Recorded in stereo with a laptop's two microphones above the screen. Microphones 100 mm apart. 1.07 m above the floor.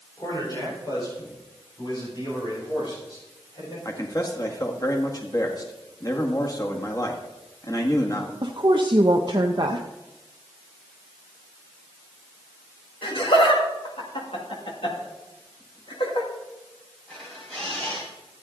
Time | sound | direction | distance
0.2 | a man speaking | 35° left (ahead or behind) | 4 m
3.9 | a man speaking | 35° left (ahead or behind) | 1.7 m
8.4 | a woman speaking | 45° right (ahead or behind) | 0.6 m
13.0 | laughter | 50° left (ahead or behind) | 1.9 m
17.1 | a camera shutter | 10° left (ahead or behind) | 5 m